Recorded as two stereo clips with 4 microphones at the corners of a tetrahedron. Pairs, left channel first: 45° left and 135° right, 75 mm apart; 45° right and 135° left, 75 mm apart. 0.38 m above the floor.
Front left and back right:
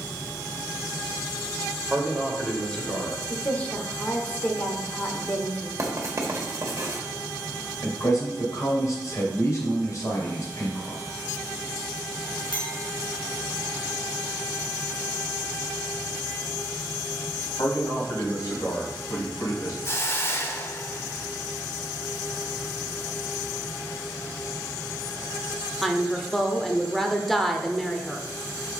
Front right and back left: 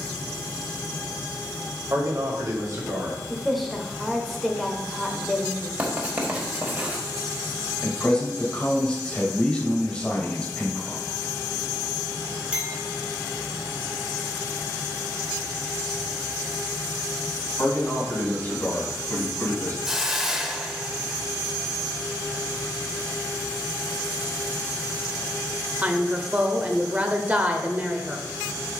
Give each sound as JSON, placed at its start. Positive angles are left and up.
{"t": 1.9, "sound": "a man speaking", "azimuth_deg": 155, "distance_m": 1.8}
{"t": 3.3, "sound": "a woman speaking", "azimuth_deg": 45, "distance_m": 1.1}
{"t": 5.8, "sound": "writing", "azimuth_deg": -165, "distance_m": 1.5}
{"t": 7.8, "sound": "a man speaking", "azimuth_deg": 25, "distance_m": 2.0}
{"t": 12.5, "sound": "a clink", "azimuth_deg": 60, "distance_m": 3.0}
{"t": 17.6, "sound": "a man speaking", "azimuth_deg": 15, "distance_m": 3.0}
{"t": 19.9, "sound": "a hiss", "azimuth_deg": 55, "distance_m": 0.7}
{"t": 25.8, "sound": "a woman speaking", "azimuth_deg": 130, "distance_m": 0.8}